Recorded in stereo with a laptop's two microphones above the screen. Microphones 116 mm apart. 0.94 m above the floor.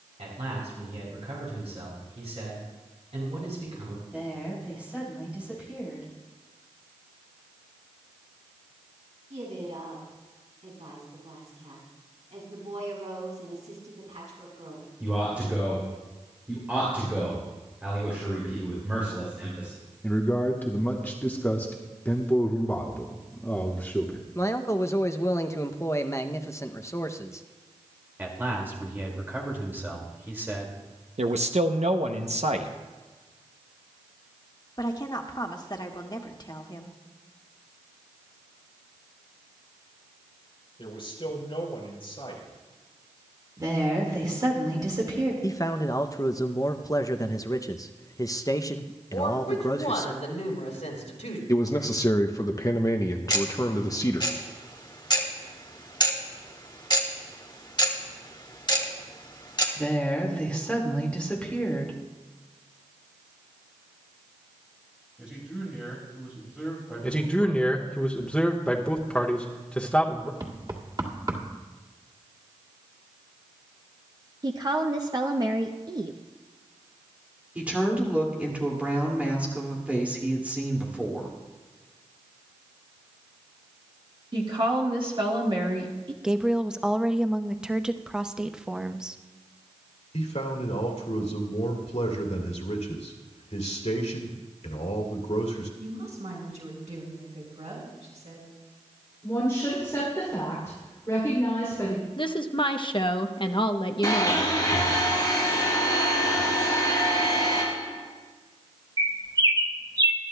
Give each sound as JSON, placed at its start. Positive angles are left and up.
{"t": 0.2, "sound": "a man speaking", "side_deg": -65, "distance_m": 6.5}
{"t": 4.1, "sound": "a woman speaking", "side_deg": -10, "distance_m": 4.5}
{"t": 9.3, "sound": "a woman speaking", "side_deg": -85, "distance_m": 6.5}
{"t": 15.0, "sound": "a man speaking", "side_deg": -15, "distance_m": 3.0}
{"t": 20.0, "sound": "a man speaking", "side_deg": 15, "distance_m": 0.9}
{"t": 24.4, "sound": "a man speaking", "side_deg": 25, "distance_m": 0.5}
{"t": 28.2, "sound": "a man speaking", "side_deg": -20, "distance_m": 1.9}
{"t": 31.2, "sound": "a man speaking", "side_deg": -70, "distance_m": 0.6}
{"t": 34.8, "sound": "a woman speaking", "side_deg": 35, "distance_m": 1.3}
{"t": 40.8, "sound": "a man speaking", "side_deg": 50, "distance_m": 3.5}
{"t": 43.6, "sound": "a woman speaking", "side_deg": -35, "distance_m": 1.6}
{"t": 45.4, "sound": "a man speaking", "side_deg": 30, "distance_m": 0.5}
{"t": 49.1, "sound": "a woman speaking", "side_deg": 75, "distance_m": 3.5}
{"t": 51.5, "sound": "a man speaking", "side_deg": 30, "distance_m": 0.6}
{"t": 53.3, "sound": "ticking", "side_deg": 40, "distance_m": 1.3}
{"t": 59.8, "sound": "a woman speaking", "side_deg": 10, "distance_m": 1.7}
{"t": 65.2, "sound": "a man speaking", "side_deg": -5, "distance_m": 5.0}
{"t": 67.0, "sound": "a man speaking", "side_deg": 10, "distance_m": 1.1}
{"t": 70.4, "sound": "knocking", "side_deg": -40, "distance_m": 1.8}
{"t": 74.4, "sound": "a woman speaking", "side_deg": -35, "distance_m": 0.7}
{"t": 77.5, "sound": "a woman speaking", "side_deg": -10, "distance_m": 2.0}
{"t": 84.3, "sound": "a woman speaking", "side_deg": -45, "distance_m": 1.6}
{"t": 86.2, "sound": "a woman speaking", "side_deg": -5, "distance_m": 0.8}
{"t": 90.1, "sound": "a man speaking", "side_deg": 75, "distance_m": 2.5}
{"t": 95.8, "sound": "a woman speaking", "side_deg": -80, "distance_m": 4.5}
{"t": 99.2, "sound": "a woman speaking", "side_deg": 25, "distance_m": 3.0}
{"t": 102.2, "sound": "a woman speaking", "side_deg": 45, "distance_m": 0.7}
{"t": 104.0, "sound": "a blender", "side_deg": 30, "distance_m": 4.0}
{"t": 109.0, "sound": "a bird", "side_deg": -35, "distance_m": 0.9}